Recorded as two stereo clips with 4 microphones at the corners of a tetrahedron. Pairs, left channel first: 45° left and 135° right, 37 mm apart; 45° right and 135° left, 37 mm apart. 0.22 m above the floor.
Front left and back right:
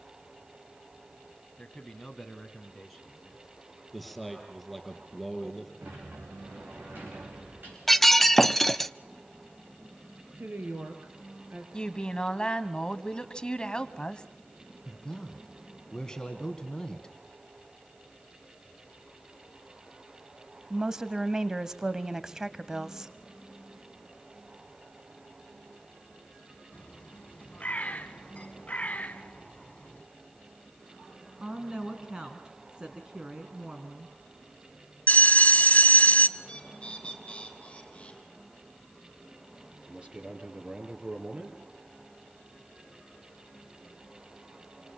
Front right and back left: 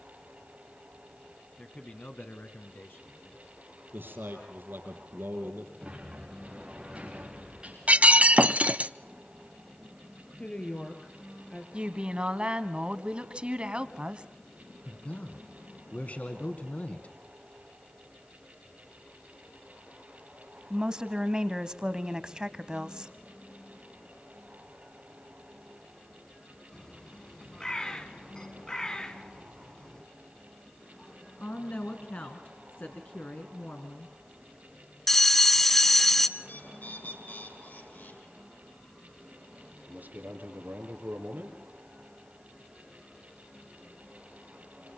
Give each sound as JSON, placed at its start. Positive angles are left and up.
{"t": 1.6, "sound": "a man speaking", "azimuth_deg": -10, "distance_m": 1.5}
{"t": 3.9, "sound": "a man speaking", "azimuth_deg": 135, "distance_m": 6.0}
{"t": 5.8, "sound": "a sliding door", "azimuth_deg": -155, "distance_m": 6.0}
{"t": 7.9, "sound": "breaking glass", "azimuth_deg": 125, "distance_m": 0.5}
{"t": 10.4, "sound": "a woman speaking", "azimuth_deg": -110, "distance_m": 3.5}
{"t": 11.7, "sound": "a woman speaking", "azimuth_deg": 95, "distance_m": 1.2}
{"t": 14.8, "sound": "a man speaking", "azimuth_deg": -20, "distance_m": 2.5}
{"t": 20.7, "sound": "a woman speaking", "azimuth_deg": 170, "distance_m": 1.0}
{"t": 26.7, "sound": "a bird", "azimuth_deg": 15, "distance_m": 1.6}
{"t": 31.4, "sound": "a woman speaking", "azimuth_deg": -70, "distance_m": 2.0}
{"t": 35.1, "sound": "a bell", "azimuth_deg": 35, "distance_m": 0.8}
{"t": 36.4, "sound": "a bird", "azimuth_deg": -15, "distance_m": 3.0}
{"t": 39.9, "sound": "a man speaking", "azimuth_deg": 170, "distance_m": 4.5}